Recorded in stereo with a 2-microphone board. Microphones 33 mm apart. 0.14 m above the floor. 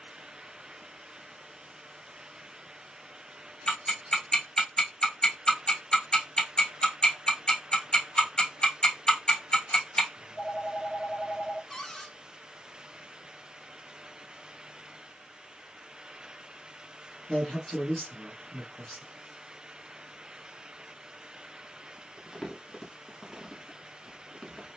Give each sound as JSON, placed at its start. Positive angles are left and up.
{"t": 3.7, "sound": "ticking", "side_deg": 35, "distance_m": 1.3}
{"t": 10.2, "sound": "a phone ringing", "side_deg": 25, "distance_m": 0.8}
{"t": 11.7, "sound": "a cupboard door", "side_deg": 10, "distance_m": 0.6}
{"t": 17.3, "sound": "a man speaking", "side_deg": 15, "distance_m": 1.1}
{"t": 22.2, "sound": "crumpling", "side_deg": -5, "distance_m": 0.8}